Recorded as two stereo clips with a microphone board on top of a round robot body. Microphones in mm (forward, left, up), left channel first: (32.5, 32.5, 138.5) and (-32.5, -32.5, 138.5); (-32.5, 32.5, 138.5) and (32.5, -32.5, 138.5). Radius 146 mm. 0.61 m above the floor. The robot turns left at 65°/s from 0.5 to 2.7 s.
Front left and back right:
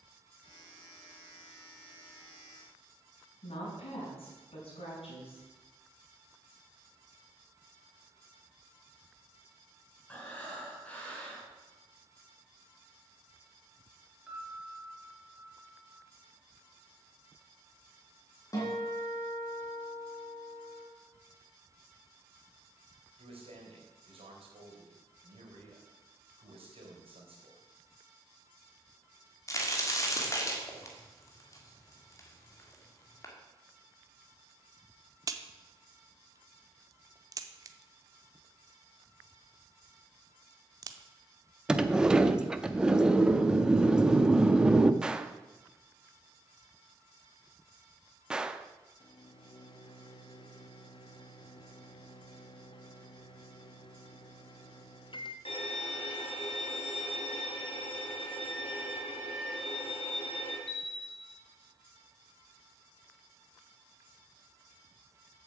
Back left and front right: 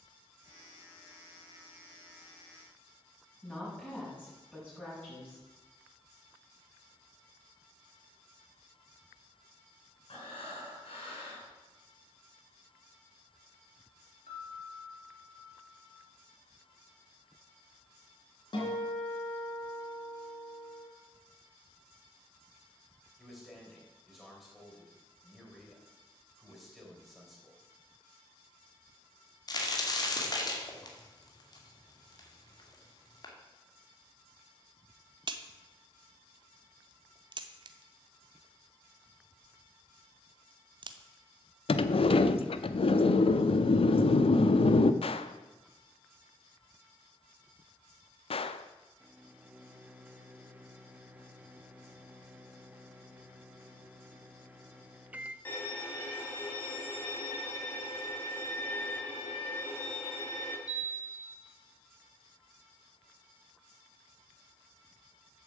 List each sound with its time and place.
3.4 s a woman speaking: 60° left, 5 m
10.1 s breathing: 120° left, 6 m
14.3 s a piano: 145° left, 3.5 m
18.5 s a guitar: 100° left, 3.5 m
23.2 s a man speaking: 135° right, 4 m
29.5 s a crack: 95° left, 2.5 m
35.3 s a crack: 85° right, 0.7 m
41.7 s a sliding door: 145° left, 0.6 m
45.0 s a gunshot: 145° left, 0.6 m
49.0 s a microwave: 25° left, 0.8 m
55.5 s a violin: 65° left, 3 m
60.7 s a chime: 30° left, 3.5 m